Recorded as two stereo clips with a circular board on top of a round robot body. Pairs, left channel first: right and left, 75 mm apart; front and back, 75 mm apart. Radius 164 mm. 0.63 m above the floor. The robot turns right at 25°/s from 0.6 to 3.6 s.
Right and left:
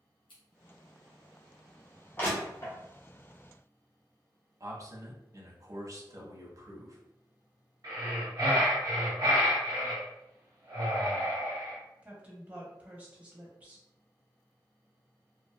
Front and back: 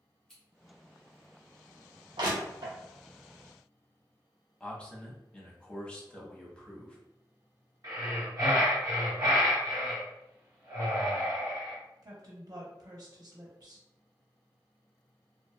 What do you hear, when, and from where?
0.3 s scissors: 80° right, 0.7 m
2.2 s crushing: 155° right, 0.7 m; by 2.8 s 140° right, 0.7 m
4.6 s a man speaking: 70° left, 0.9 m
7.8 s breathing: 135° left, 0.6 m
12.0 s a woman speaking: 155° left, 0.8 m